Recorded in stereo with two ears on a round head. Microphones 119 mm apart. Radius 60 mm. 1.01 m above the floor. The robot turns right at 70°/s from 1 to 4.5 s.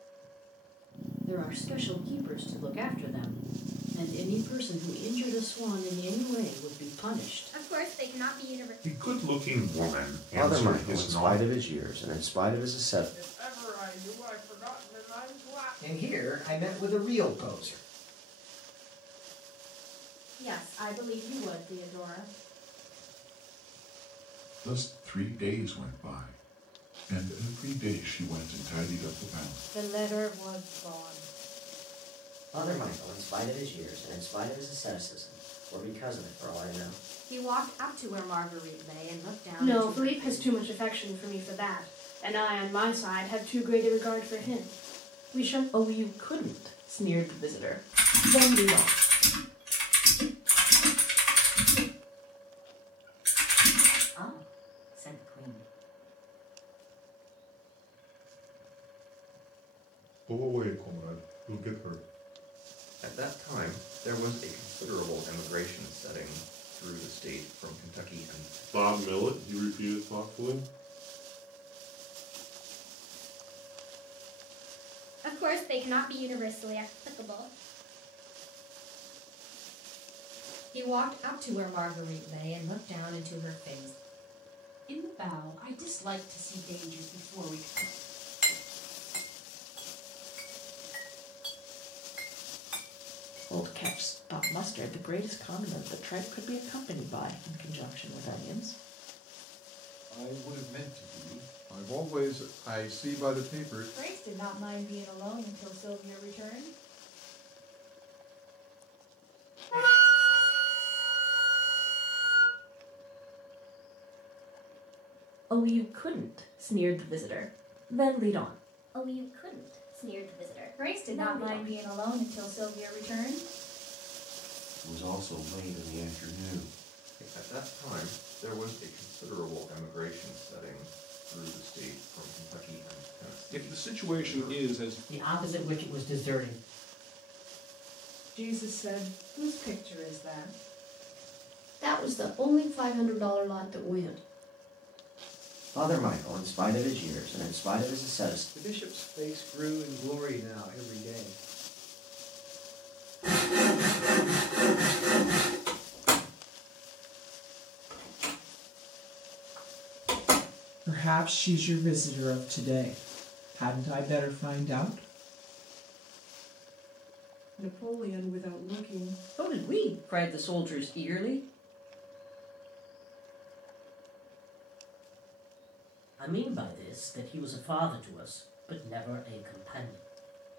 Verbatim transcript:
There are special keepers to look after them, and any person who injured a swan in any way would be punished. Of course, they cannot be universal. The good-looking woman answered Michael, his in spite of his years, and in spite of his assessment. If ever I knew, I've forgotten that I'm black. And here, I met with a real poser. Yes, I believe you would, Theodora. Thus three days went by, and every day she went and tidied up the palace. The letter was gone. Father Michael, in spite of his years and in spite of his asceticism, or because of it for all I know. He walked up to where Marguerite lay and looked down. No, Philippe has too much affection for me for that, and I, on my side, have too great a regard for him. We shall... Oh, you couldn't, sneered the visitor. Then be off. Oh, said the queen. Go away, comrade. You'll get hurt. At that time, there was a considerable emigration setting through the state from Kentucky and... Bob Millet, he repeated thoughtfully. Of course, they cannot be universally applicable. He walked up to where Marguerite lay and looked down into her face. In the bow, I dislike to see dangers before we come. Old Ketch thought mustard the greatest condiment that tripe could be accompanied by in conjunction with onions. I would have meant to be. I've always, I see by the papers. Grace did not mind being alone until Sylvia returned. Oh, you couldn't, sneered the visitor. Then lead on. Oh, you couldn't, sneered the visitor. Grace did not mind being alone until Sylvia returned. It was also late in the afternoon. At that time, there was a considerable emigration setting through the state from Kentucky and Tennessee. If the situation is as... The opposite which it was deserted. Jesus said, whose picture is that? That was the only five hundred dollar lot that went. Father Michael, in spite of his years and in spite of his asceticism... The bishop's face grew in glory now every day. Perhaps she's your visitor of today. Hadn't I better find out? Napoleon without looking. So did we, cried the soldiers eagerly. I mean by this that he was a father to us, but never a companion.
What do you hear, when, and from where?
1.3 s a woman speaking: 105° right, 1.0 m; by 7.6 s 120° left, 1.0 m
7.5 s a woman speaking: 80° right, 0.7 m
8.8 s a man speaking: 45° right (ahead or behind), 0.8 m
10.4 s a man speaking: 30° right (ahead or behind), 0.6 m
13.1 s a woman speaking: 15° right (ahead or behind), 1.7 m
15.8 s a man speaking: 40° left (ahead or behind), 1.7 m
20.4 s a woman speaking: 30° left (ahead or behind), 1.8 m
24.6 s a man speaking: 10° right (ahead or behind), 1.7 m
29.7 s a woman speaking: 5° left (ahead or behind), 1.0 m
32.5 s a man speaking: 40° right (ahead or behind), 1.1 m
37.3 s a woman speaking: 20° right (ahead or behind), 0.8 m
39.6 s a woman speaking: 15° left (ahead or behind), 1.5 m
45.7 s a woman speaking: 25° left (ahead or behind), 0.7 m
47.9 s typing on a keyboard: centre (ahead or behind), 1.7 m
54.1 s a woman speaking: 10° left (ahead or behind), 1.6 m
60.3 s a man speaking: 45° right (ahead or behind), 0.9 m
63.0 s a man speaking: 65° right (ahead or behind), 0.8 m
68.7 s a man speaking: 40° right (ahead or behind), 0.7 m
75.2 s a woman speaking: 55° right (ahead or behind), 0.7 m
80.7 s a woman speaking: 50° right (ahead or behind), 0.9 m
84.9 s a woman speaking: 15° right (ahead or behind), 1.4 m
87.8 s a clink: 5° right (ahead or behind), 0.9 m
93.5 s a woman speaking: 50° left (ahead or behind), 0.7 m
100.1 s a man speaking: 5° left (ahead or behind), 1.6 m
101.7 s a man speaking: 5° right (ahead or behind), 0.6 m
104.0 s a woman speaking: 25° left (ahead or behind), 1.5 m
109.7 s a flute: 30° left (ahead or behind), 1.2 m
115.5 s a woman speaking: 25° right (ahead or behind), 0.6 m
118.9 s a woman speaking: 5° left (ahead or behind), 0.9 m
120.8 s a woman speaking: 25° left (ahead or behind), 1.6 m
124.8 s a man speaking: 55° right (ahead or behind), 1.1 m
127.3 s a man speaking: 40° left (ahead or behind), 1.7 m
133.5 s a man speaking: 5° right (ahead or behind), 0.5 m
135.1 s a man speaking: 40° left (ahead or behind), 1.7 m
138.3 s a woman speaking: 5° right (ahead or behind), 1.1 m
141.8 s a woman speaking: 5° right (ahead or behind), 1.6 m
145.8 s a man speaking: 15° right (ahead or behind), 0.8 m
148.6 s a man speaking: 10° right (ahead or behind), 1.0 m
153.2 s sawing: 5° right (ahead or behind), 1.1 m
155.7 s a door slam: 15° right (ahead or behind), 1.6 m
160.9 s a woman speaking: 45° right (ahead or behind), 1.5 m
167.6 s a woman speaking: 15° left (ahead or behind), 0.9 m
169.4 s a woman speaking: 15° left (ahead or behind), 0.7 m
176.2 s a man speaking: 20° right (ahead or behind), 0.9 m